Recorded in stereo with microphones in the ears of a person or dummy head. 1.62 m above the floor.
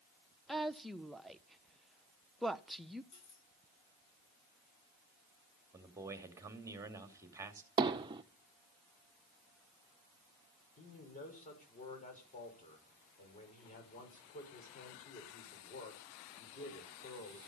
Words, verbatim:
As you like. But you... When the boy had come near enough, he passed... He knew no such word as falter, and when he had once put his hand to a piece of work, he did it thoroughly.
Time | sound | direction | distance
0.5 | a woman speaking | 5° right (ahead or behind) | 0.9 m
3.1 | cutlery clinking | 60° left (ahead or behind) | 9.5 m
5.7 | a man speaking | 10° right (ahead or behind) | 2.5 m
7.8 | hammering | 25° right (ahead or behind) | 0.8 m
10.8 | a man speaking | 45° left (ahead or behind) | 7 m